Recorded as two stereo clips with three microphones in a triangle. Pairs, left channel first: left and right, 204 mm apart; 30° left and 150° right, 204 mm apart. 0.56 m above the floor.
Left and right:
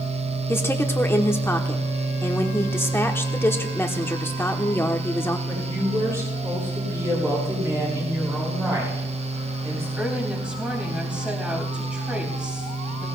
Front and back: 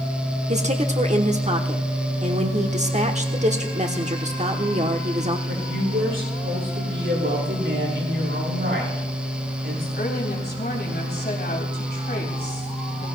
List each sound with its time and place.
0.5 s a woman speaking: 165° left, 1.0 m
5.5 s a woman speaking: 165° right, 8.5 m
10.0 s a woman speaking: 5° right, 3.5 m